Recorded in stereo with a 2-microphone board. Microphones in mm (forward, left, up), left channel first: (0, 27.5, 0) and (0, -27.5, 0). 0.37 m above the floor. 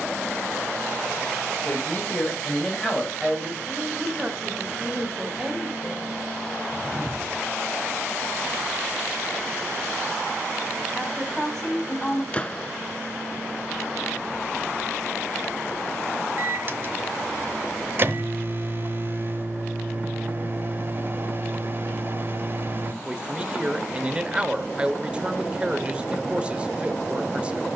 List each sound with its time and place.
1.6 s a man speaking: 40° left (ahead or behind), 2 m; by 3.6 s 10° right (ahead or behind), 2.5 m
3.7 s a woman speaking: 5° right (ahead or behind), 1.9 m
6.7 s a whoosh: 20° left (ahead or behind), 0.9 m
10.9 s a woman speaking: 10° left (ahead or behind), 2.5 m
12.3 s a gunshot: 25° left (ahead or behind), 0.6 m
16.4 s a microwave: 45° right (ahead or behind), 0.9 m
23.0 s a man speaking: 20° right (ahead or behind), 0.9 m